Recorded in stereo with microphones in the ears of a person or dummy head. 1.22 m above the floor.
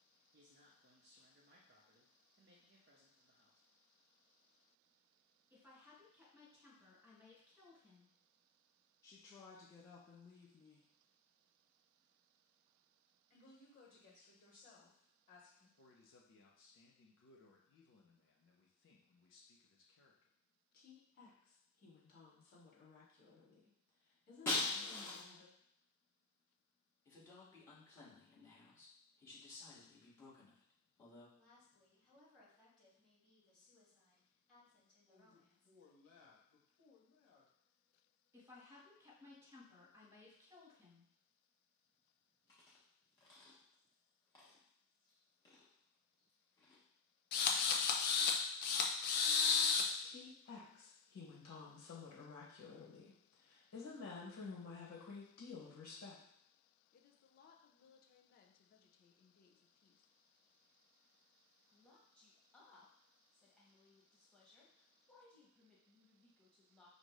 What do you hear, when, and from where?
0.3 s a man speaking: 50° right (ahead or behind), 0.6 m
5.5 s a woman speaking: 5° right (ahead or behind), 1.9 m
9.0 s a woman speaking: 15° left (ahead or behind), 0.6 m
13.3 s a woman speaking: 35° left (ahead or behind), 1.4 m
15.8 s a man speaking: 55° left (ahead or behind), 0.8 m
20.7 s a woman speaking: 55° left (ahead or behind), 2 m
24.4 s breaking glass: 15° left (ahead or behind), 0.9 m
27.1 s a man speaking: 15° left (ahead or behind), 1.8 m
31.4 s a woman speaking: 5° left (ahead or behind), 2.5 m
35.1 s a man speaking: 80° left, 1.5 m
38.3 s a woman speaking: 15° right (ahead or behind), 1.4 m
42.5 s chewing: 20° left (ahead or behind), 0.9 m
47.3 s a drill: 50° left (ahead or behind), 0.7 m
50.0 s a woman speaking: 70° left (ahead or behind), 1.4 m
56.9 s a woman speaking: 40° left (ahead or behind), 0.6 m
61.7 s a woman speaking: 5° left (ahead or behind), 1.1 m